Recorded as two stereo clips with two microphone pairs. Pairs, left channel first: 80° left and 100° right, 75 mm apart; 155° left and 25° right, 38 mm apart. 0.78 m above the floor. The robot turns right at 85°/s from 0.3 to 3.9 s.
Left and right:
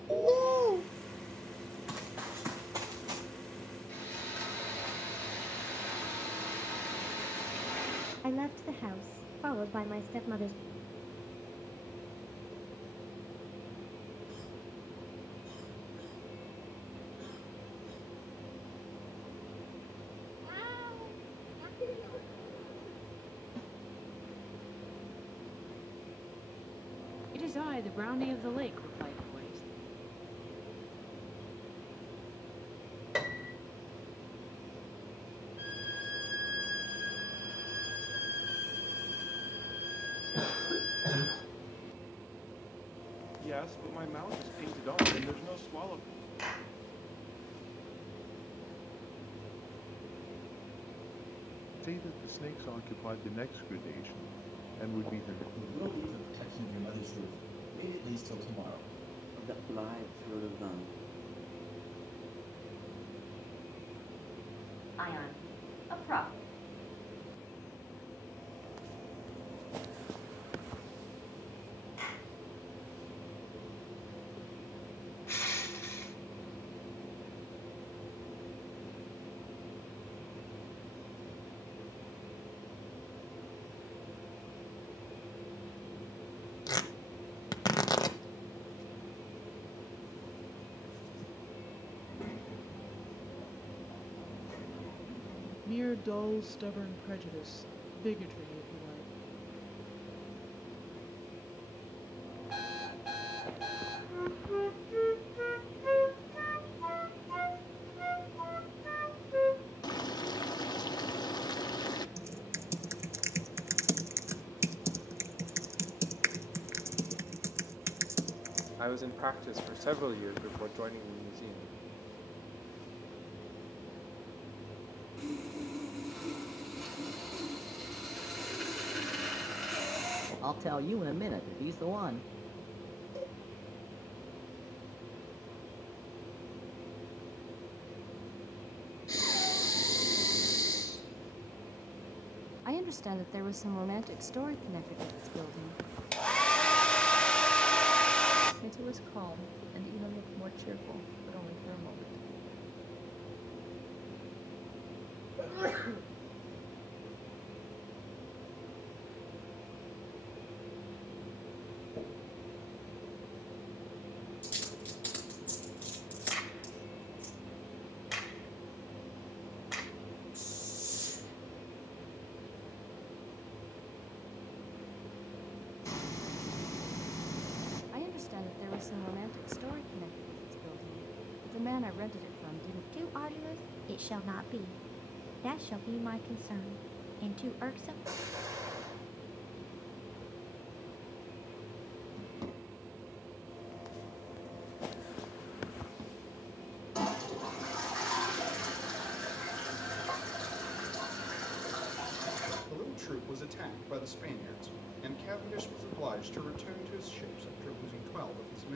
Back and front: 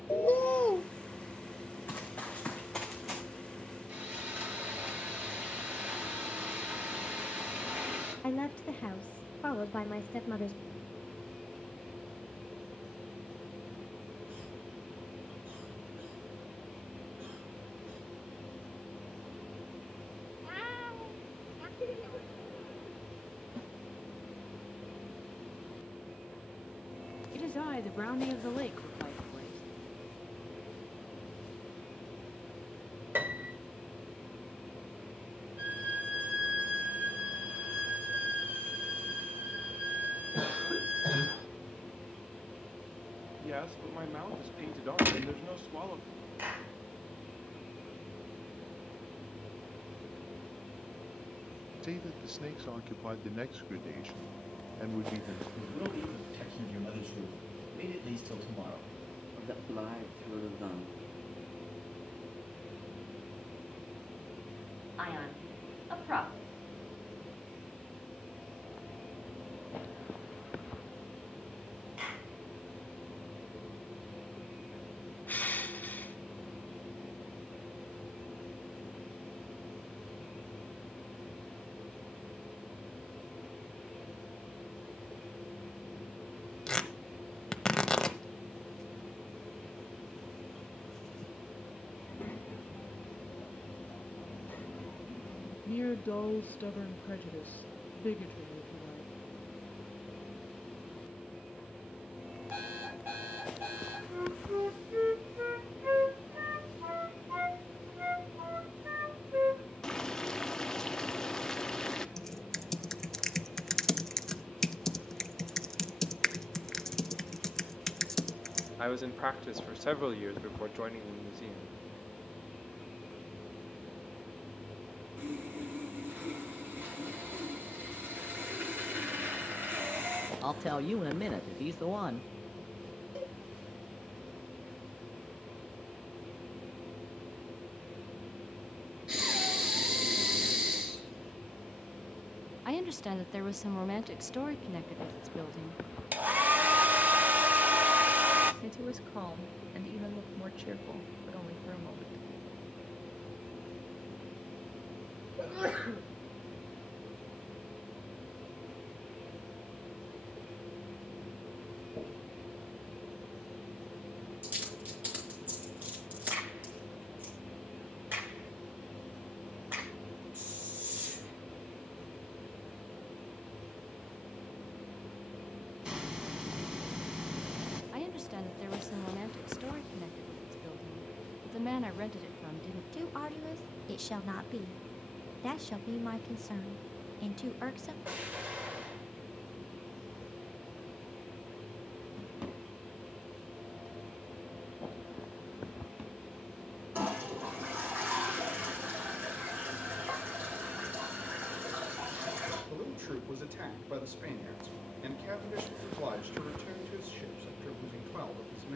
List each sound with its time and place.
0.1 s a bird: straight behind, 0.9 m; by 0.9 s 130° right, 0.9 m
1.9 s running footsteps: 175° left, 3.5 m; by 3.2 s 100° right, 3.5 m
3.9 s sawing: 10° left, 5.5 m
8.2 s a woman speaking: 165° right, 0.6 m
14.3 s a cough: 25° right, 7 m
20.4 s a cat meowing: 95° right, 1.0 m
21.8 s laughter: 100° left, 1.3 m
23.6 s a snare drum: straight ahead, 4 m
27.3 s a woman speaking: straight behind, 0.9 m
33.1 s a piano: 20° right, 1.9 m
35.6 s a violin: 45° right, 3 m
40.3 s a cough: 5° left, 4.5 m
43.4 s a man speaking: 5° left, 1.3 m
45.0 s a gunshot: 30° right, 0.8 m
46.4 s a clap: 20° right, 3 m
51.8 s a man speaking: 35° left, 0.6 m
55.5 s a man speaking: 65° right, 5 m
59.4 s a man speaking: 50° right, 1.3 m
65.0 s a man speaking: 25° left, 6 m
72.0 s a clap: 25° left, 6 m
75.3 s crushing: 135° left, 1.5 m
86.7 s tearing paper: 85° left, 1.0 m
92.0 s a child speaking: 135° left, 1.5 m
95.7 s a woman speaking: 165° left, 0.8 m
102.5 s an alarm clock: 15° right, 9 m
104.1 s a flute: 10° right, 1.7 m
109.8 s boiling: 80° left, 0.7 m
112.2 s typing on a keyboard: 130° right, 0.6 m
118.8 s a man speaking: 95° right, 0.8 m
125.2 s sawing: 10° right, 4 m
130.4 s a man speaking: 100° right, 0.5 m
133.2 s a cowbell: 55° right, 3 m
139.1 s breathing: 45° left, 2.5 m
142.7 s a woman speaking: 105° right, 0.5 m
146.1 s a hair dryer: 5° left, 0.7 m
148.6 s a woman speaking: 85° right, 1.1 m
155.4 s a sneeze: 60° right, 1.4 m
162.0 s a dropped coin: 15° left, 5 m
166.3 s a crack: 10° right, 3 m
170.3 s a hiss: 45° right, 8 m
175.8 s a hiss: 40° left, 1.9 m
177.9 s a woman speaking: 85° right, 0.7 m
182.9 s a woman speaking: 120° right, 0.7 m
188.1 s an explosion: 60° right, 3 m
192.2 s a drawer: 80° right, 3.5 m
196.9 s a toilet flushing: 5° left, 5 m
202.7 s a man speaking: 20° right, 3 m